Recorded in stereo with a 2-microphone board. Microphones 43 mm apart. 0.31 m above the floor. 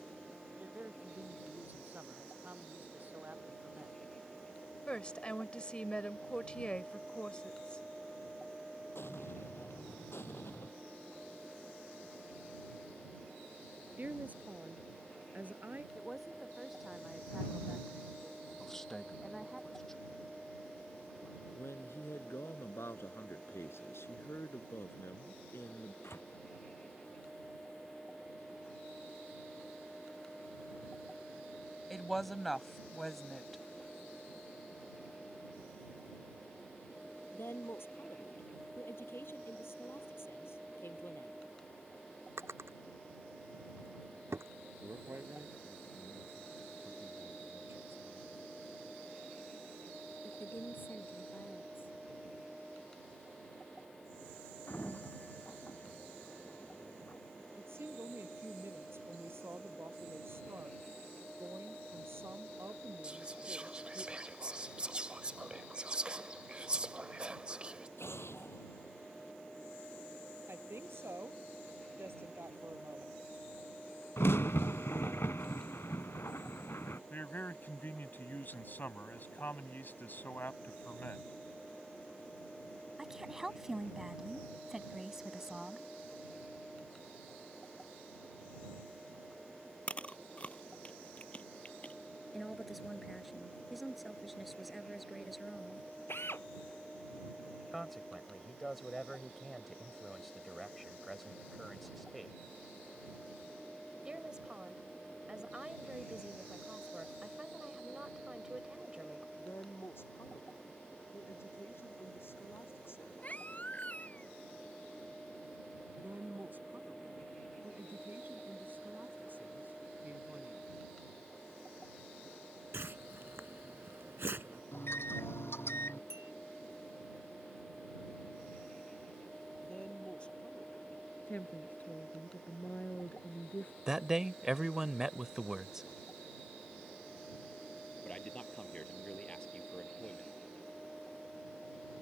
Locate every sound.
0.6 s a man speaking: 40° right (ahead or behind)
4.9 s a woman speaking: 25° left (ahead or behind)
8.9 s an explosion: 65° left (ahead or behind)
14.0 s a woman speaking: 45° right (ahead or behind)
15.9 s a woman speaking: centre (ahead or behind)
18.6 s a man speaking: 10° left (ahead or behind)
21.5 s a man speaking: 75° left (ahead or behind)
26.0 s a door slam: 70° left (ahead or behind)
31.9 s a woman speaking: centre (ahead or behind)
37.3 s a woman speaking: 65° left (ahead or behind)
42.4 s a drawer: 90° right
44.8 s a man speaking: 70° right (ahead or behind)
50.2 s a woman speaking: 55° left (ahead or behind)
54.7 s a sliding door: 45° left (ahead or behind)
57.6 s a woman speaking: 70° right (ahead or behind)
63.0 s whispering: 25° right (ahead or behind)
68.0 s an explosion: 70° left (ahead or behind)
70.5 s a woman speaking: 70° right (ahead or behind)
74.2 s a crack: 80° left
77.1 s a man speaking: 45° left (ahead or behind)
83.0 s a woman speaking: 10° right (ahead or behind)
89.9 s chewing: 30° left (ahead or behind)
92.3 s a woman speaking: centre (ahead or behind)
96.1 s a drill: 65° left (ahead or behind)
97.7 s a man speaking: centre (ahead or behind)
104.0 s a woman speaking: 20° right (ahead or behind)
109.4 s a woman speaking: 60° left (ahead or behind)
113.2 s a baby crying: 35° left (ahead or behind)
116.0 s a woman speaking: 50° right (ahead or behind)
122.7 s a whoosh: 65° right (ahead or behind)
124.7 s a microwave: 65° left (ahead or behind)
126.1 s a bell: 80° right
129.6 s a woman speaking: 25° left (ahead or behind)
131.3 s a woman speaking: 40° left (ahead or behind)
133.9 s a man speaking: 15° right (ahead or behind)
138.1 s a man speaking: 20° left (ahead or behind)